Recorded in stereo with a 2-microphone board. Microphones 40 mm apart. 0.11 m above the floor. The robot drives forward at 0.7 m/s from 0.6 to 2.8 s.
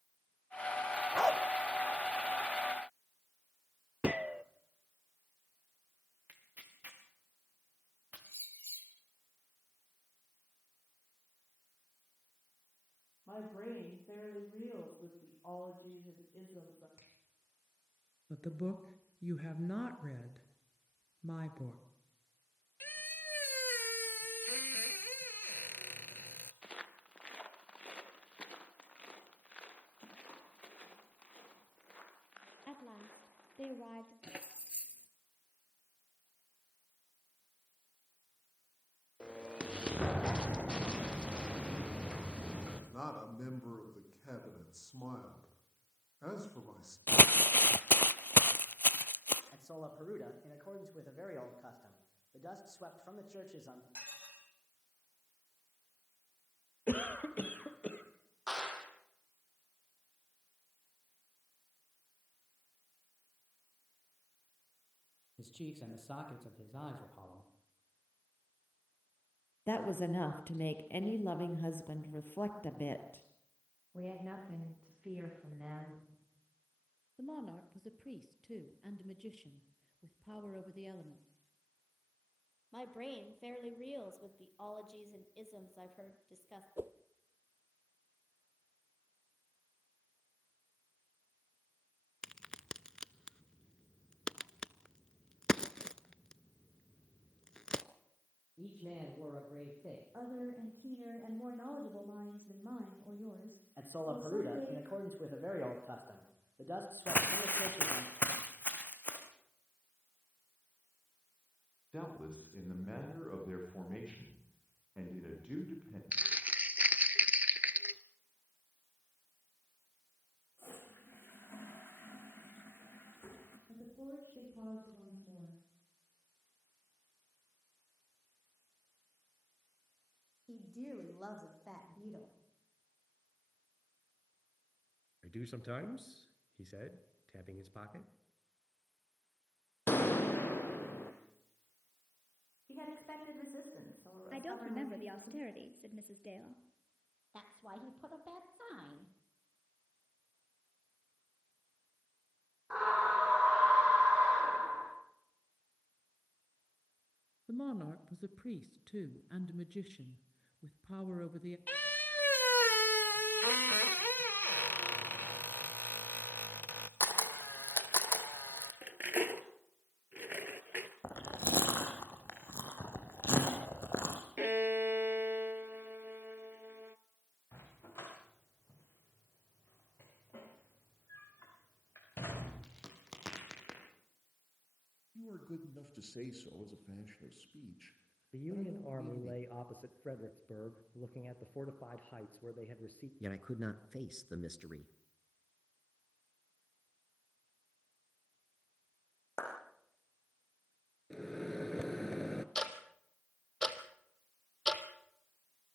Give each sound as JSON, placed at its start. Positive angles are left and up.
{"t": 1.1, "sound": "a dog barking", "side_deg": 15, "distance_m": 2.5}
{"t": 4.0, "sound": "a gunshot", "side_deg": -30, "distance_m": 0.6}
{"t": 6.3, "sound": "tearing paper", "side_deg": -40, "distance_m": 3.5}
{"t": 8.2, "sound": "a bird", "side_deg": 70, "distance_m": 2.0}
{"t": 13.3, "sound": "a woman speaking", "side_deg": 65, "distance_m": 5.0}
{"t": 17.0, "sound": "a finger snap", "side_deg": -75, "distance_m": 6.0}
{"t": 18.3, "sound": "a woman speaking", "side_deg": 5, "distance_m": 1.8}
{"t": 22.8, "sound": "a squeak", "side_deg": 50, "distance_m": 0.9}
{"t": 26.6, "sound": "footsteps", "side_deg": 30, "distance_m": 2.0}
{"t": 32.7, "sound": "a woman speaking", "side_deg": 30, "distance_m": 2.5}
{"t": 34.2, "sound": "keys jangling", "side_deg": -30, "distance_m": 1.5}
{"t": 39.2, "sound": "an explosion", "side_deg": -25, "distance_m": 4.5}
{"t": 42.9, "sound": "a man speaking", "side_deg": 0, "distance_m": 6.0}
{"t": 47.1, "sound": "crumpling", "side_deg": 55, "distance_m": 0.7}
{"t": 49.5, "sound": "a man speaking", "side_deg": 15, "distance_m": 4.5}
{"t": 54.0, "sound": "dishes clattering", "side_deg": -40, "distance_m": 3.0}
{"t": 56.9, "sound": "a cough", "side_deg": 40, "distance_m": 2.5}
{"t": 58.5, "sound": "a clap", "side_deg": -15, "distance_m": 4.0}
{"t": 65.4, "sound": "a man speaking", "side_deg": 0, "distance_m": 2.5}
{"t": 69.7, "sound": "a woman speaking", "side_deg": 60, "distance_m": 2.0}
{"t": 73.9, "sound": "a woman speaking", "side_deg": -25, "distance_m": 10.0}
{"t": 77.2, "sound": "a woman speaking", "side_deg": -5, "distance_m": 2.0}
{"t": 82.7, "sound": "a woman speaking", "side_deg": 5, "distance_m": 3.0}
{"t": 86.8, "sound": "a whoosh", "side_deg": -65, "distance_m": 0.7}
{"t": 92.2, "sound": "a crack", "side_deg": 20, "distance_m": 0.5}
{"t": 98.6, "sound": "a man speaking", "side_deg": -30, "distance_m": 5.5}
{"t": 100.1, "sound": "a woman speaking", "side_deg": -70, "distance_m": 7.0}
{"t": 103.8, "sound": "a man speaking", "side_deg": -55, "distance_m": 5.0}
{"t": 107.1, "sound": "crumpling", "side_deg": 45, "distance_m": 3.5}
{"t": 111.9, "sound": "a man speaking", "side_deg": -25, "distance_m": 7.5}
{"t": 116.1, "sound": "crumpling", "side_deg": -40, "distance_m": 0.7}
{"t": 120.6, "sound": "a toilet flushing", "side_deg": 65, "distance_m": 5.5}
{"t": 123.7, "sound": "a woman speaking", "side_deg": -75, "distance_m": 9.5}
{"t": 130.5, "sound": "a woman speaking", "side_deg": -5, "distance_m": 6.0}
{"t": 135.2, "sound": "a man speaking", "side_deg": -5, "distance_m": 1.9}
{"t": 139.9, "sound": "a gunshot", "side_deg": 65, "distance_m": 2.5}
{"t": 142.7, "sound": "a woman speaking", "side_deg": 50, "distance_m": 8.5}
{"t": 144.3, "sound": "a woman speaking", "side_deg": -30, "distance_m": 2.0}
{"t": 147.3, "sound": "a woman speaking", "side_deg": -30, "distance_m": 3.5}
{"t": 152.7, "sound": "a scream", "side_deg": -25, "distance_m": 5.5}
{"t": 157.5, "sound": "a woman speaking", "side_deg": -10, "distance_m": 1.3}
{"t": 161.7, "sound": "a squeak", "side_deg": 50, "distance_m": 1.0}
{"t": 167.0, "sound": "a camera shutter", "side_deg": 75, "distance_m": 1.8}
{"t": 168.8, "sound": "cutlery clinking", "side_deg": -45, "distance_m": 1.1}
{"t": 171.0, "sound": "chewing", "side_deg": 70, "distance_m": 3.0}
{"t": 174.4, "sound": "a violin", "side_deg": -55, "distance_m": 0.7}
{"t": 177.5, "sound": "a dog barking", "side_deg": 85, "distance_m": 6.5}
{"t": 182.6, "sound": "a crack", "side_deg": -15, "distance_m": 4.0}
{"t": 185.2, "sound": "a man speaking", "side_deg": 5, "distance_m": 2.5}
{"t": 188.3, "sound": "a man speaking", "side_deg": 40, "distance_m": 2.0}
{"t": 193.2, "sound": "a man speaking", "side_deg": -10, "distance_m": 1.2}
{"t": 199.4, "sound": "a clap", "side_deg": 75, "distance_m": 6.5}
{"t": 201.1, "sound": "a microwave", "side_deg": 10, "distance_m": 1.3}
{"t": 202.6, "sound": "ticking", "side_deg": 15, "distance_m": 1.9}